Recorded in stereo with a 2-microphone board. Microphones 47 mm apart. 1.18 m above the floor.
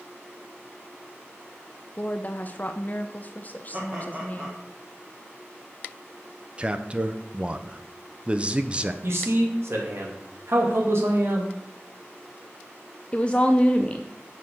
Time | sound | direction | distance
2.0 | a woman speaking | 35° left (ahead or behind) | 0.7 m
3.7 | laughter | 35° right (ahead or behind) | 1.8 m
6.6 | a man speaking | 25° right (ahead or behind) | 0.6 m
9.0 | a man speaking | 65° right (ahead or behind) | 2 m
13.1 | a woman speaking | 25° left (ahead or behind) | 0.5 m